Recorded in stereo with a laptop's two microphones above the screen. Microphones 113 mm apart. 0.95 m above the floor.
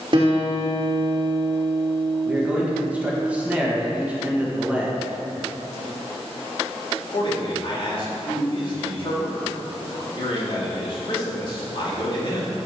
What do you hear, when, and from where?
0.1 s a guitar: 45° right (ahead or behind), 1.8 m
2.2 s a man speaking: 15° right (ahead or behind), 1.1 m
7.1 s a man speaking: 50° left (ahead or behind), 2 m